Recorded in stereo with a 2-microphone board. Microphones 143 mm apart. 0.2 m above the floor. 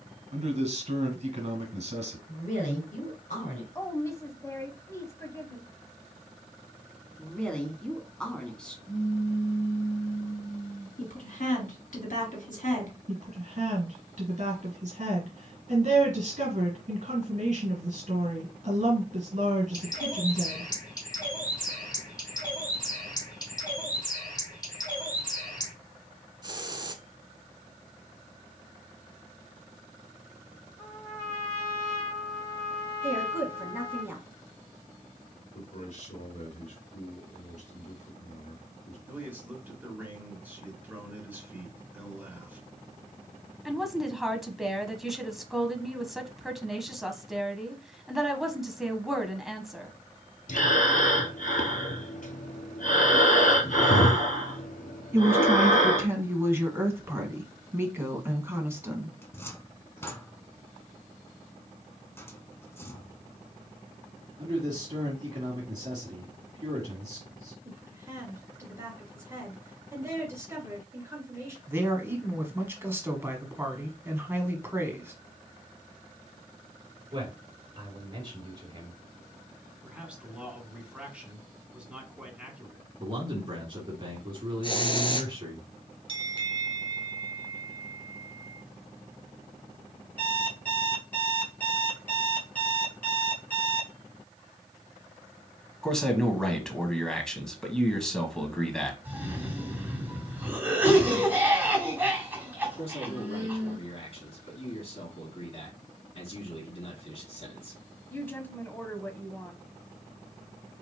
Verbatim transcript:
under this stern economic necessity. Really, you are an... Oh, Missus Perry, please forgive me. Really, you are an... Ex he put a hand to the back of his head. He put a hand to the back of his head, and there discovered, in confirmation of the story, a lump as large as a pigeon's egg. They are good for nothing else. The Bryce saw that his cool, almost indifferent manner. Elias looked at the ring she had thrown at his feet and laughed. And wasn't it hard to bear that you should have scolded me with such pertinacious austerity, and that I wasn't to say a word in answer? He was trying to pretend he was your Earth party, Miko and Coniston. Under this stern economic necessity, Puritans put a hand to the back of his head, and there discovered, in confirmation... They are eaten with much gusto by the party, and highly praised. Well, I will mention you to him. Perhaps the law of refraction was not quite accurate. The London branch of the bank was really a new nursery. Of course, I have no right to order your actions, but you yourself will agree that. Of course, I have no right to order your actions, but you yourself will agree that. As usual, he did not finish his sentence. You gentlemen order what you want.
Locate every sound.
0.3 s a man speaking: 50° right (ahead or behind), 1.6 m
2.3 s a woman speaking: 65° left (ahead or behind), 3.5 m
3.8 s a woman speaking: 20° left (ahead or behind), 1.0 m
7.2 s a woman speaking: 5° left (ahead or behind), 1.5 m
8.9 s a pop: 20° right (ahead or behind), 1.2 m
11.0 s a woman speaking: 65° left (ahead or behind), 3 m
13.1 s a woman speaking: 55° right (ahead or behind), 1.7 m
19.7 s a bird: 25° left (ahead or behind), 3 m
26.4 s a hiss: 30° right (ahead or behind), 0.6 m
30.8 s a trumpet: 5° left (ahead or behind), 3.5 m
33.0 s a woman speaking: 15° right (ahead or behind), 2 m
35.5 s a man speaking: 55° left (ahead or behind), 3 m
39.1 s a man speaking: 15° right (ahead or behind), 3 m
43.6 s a woman speaking: centre (ahead or behind), 1.0 m
50.5 s breathing: 70° left (ahead or behind), 1.6 m
55.1 s a woman speaking: 20° right (ahead or behind), 1.5 m
59.2 s a cupboard door: 15° left (ahead or behind), 0.9 m
64.4 s a man speaking: 30° right (ahead or behind), 1.8 m
67.7 s a woman speaking: 20° right (ahead or behind), 3 m
71.7 s a man speaking: 15° right (ahead or behind), 1.3 m
77.1 s a man speaking: 35° right (ahead or behind), 3 m
79.8 s a man speaking: 10° right (ahead or behind), 2 m
83.0 s a man speaking: 35° right (ahead or behind), 2 m
84.6 s a hiss: 35° left (ahead or behind), 0.9 m
86.1 s a bell: 40° right (ahead or behind), 1.1 m
90.2 s an alarm clock: 10° left (ahead or behind), 2.5 m
95.8 s a man speaking: 5° left (ahead or behind), 1.2 m
99.0 s a cough: 15° right (ahead or behind), 1.9 m
102.8 s a man speaking: 45° left (ahead or behind), 2.0 m
108.1 s a woman speaking: 15° left (ahead or behind), 1.1 m